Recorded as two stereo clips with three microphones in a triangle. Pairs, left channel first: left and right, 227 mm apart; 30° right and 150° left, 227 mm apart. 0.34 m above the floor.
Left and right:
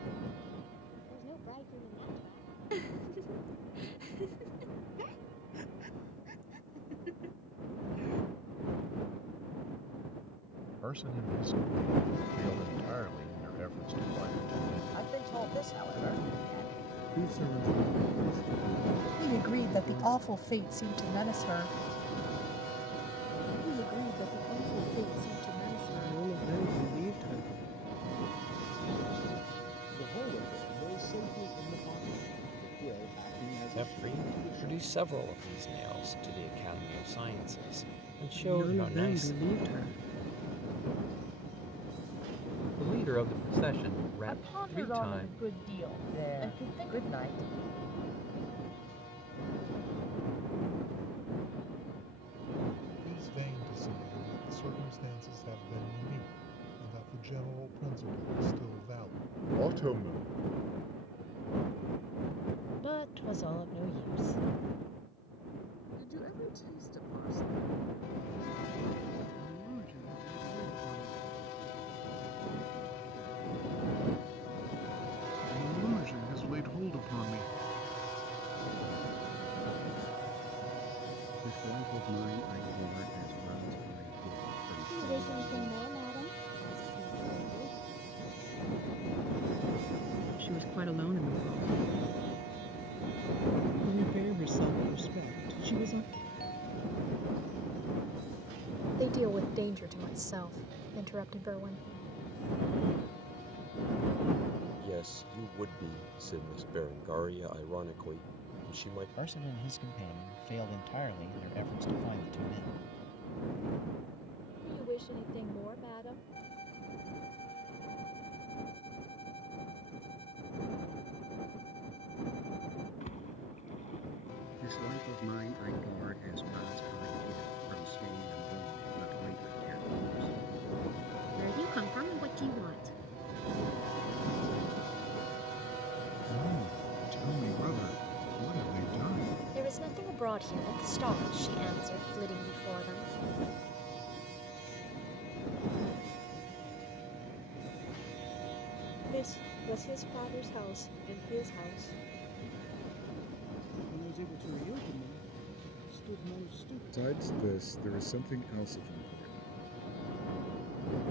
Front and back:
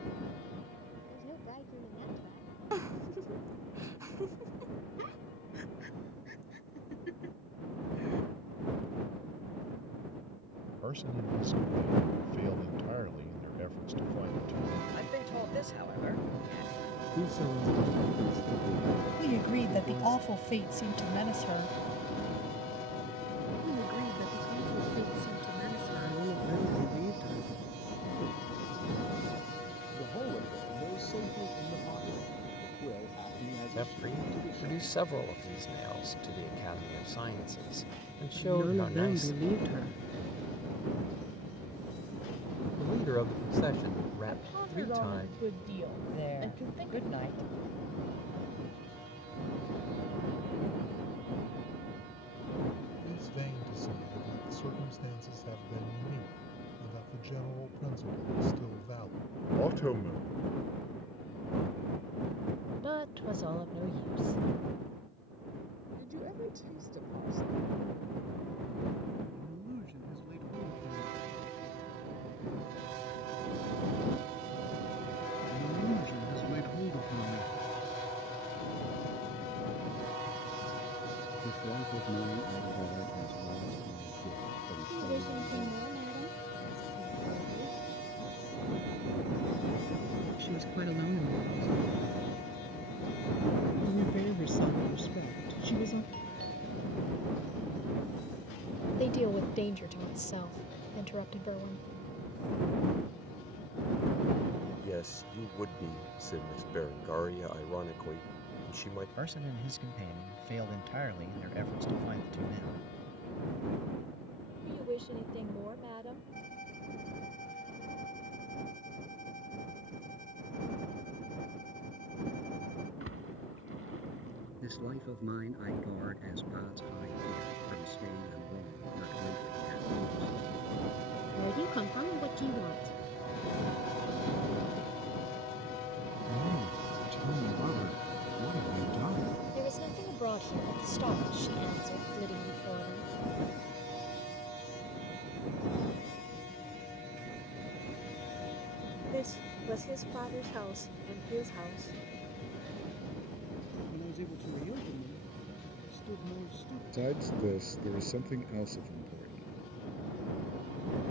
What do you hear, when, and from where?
1.1 s a woman speaking: 30° left
2.7 s a giggle: 130° right
5.0 s a giggle: 40° right
10.8 s a man speaking: 170° right
14.9 s a man speaking: 155° left
17.1 s a man speaking: 75° left
19.2 s a woman speaking: 20° left
23.6 s a woman speaking: 160° left
25.8 s a woman speaking: 175° right
29.9 s a man speaking: 35° left
33.8 s a man speaking: 75° right
38.4 s a woman speaking: 65° left
42.8 s a man speaking: 15° left
44.3 s a woman speaking: 175° left
46.1 s a woman speaking: 20° left
53.0 s a man speaking: 65° right
59.6 s a man speaking: 80° right
62.8 s a woman speaking: 110° left
66.0 s a woman speaking: 95° left
69.3 s a man speaking: 175° right
75.5 s a man speaking: straight ahead
81.4 s a man speaking: 90° right
84.9 s a woman speaking: 165° right
90.4 s a woman speaking: 170° right
93.8 s a woman speaking: 60° right
96.1 s a doorbell: 140° left
99.0 s a woman speaking: 30° right
104.8 s a man speaking: 85° right
109.2 s a man speaking: 135° left
114.7 s a woman speaking: 125° left
116.3 s a violin: 25° left
123.0 s a splash: 145° left
124.6 s a man speaking: 120° left
131.4 s a woman speaking: 95° right
136.3 s a man speaking: 90° left
139.6 s a woman speaking: 5° right
149.1 s a woman speaking: 85° left
153.9 s a man speaking: 30° left
156.9 s a man speaking: 100° left